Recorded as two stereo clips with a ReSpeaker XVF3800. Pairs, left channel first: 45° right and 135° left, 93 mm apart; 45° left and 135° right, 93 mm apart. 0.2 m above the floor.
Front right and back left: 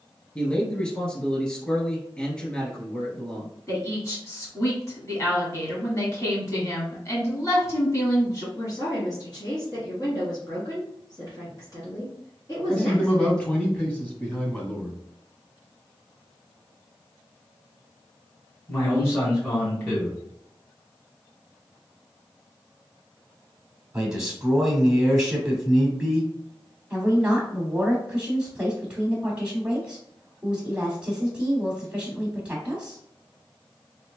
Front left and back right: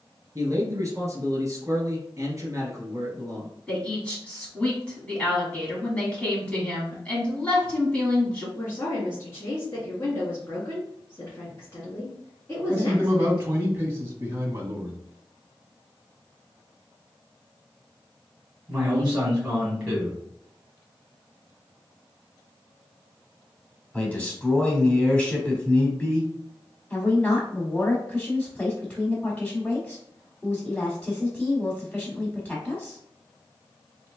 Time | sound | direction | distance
0.3 | a man speaking | 115° right | 1.6 m
3.7 | a woman speaking | 20° right | 1.9 m
8.6 | a woman speaking | 15° right | 1.9 m
12.7 | a man speaking | 105° right | 1.5 m
18.7 | a man speaking | 65° right | 1.7 m
23.9 | a man speaking | 70° left | 1.3 m
26.9 | a woman speaking | 85° left | 1.0 m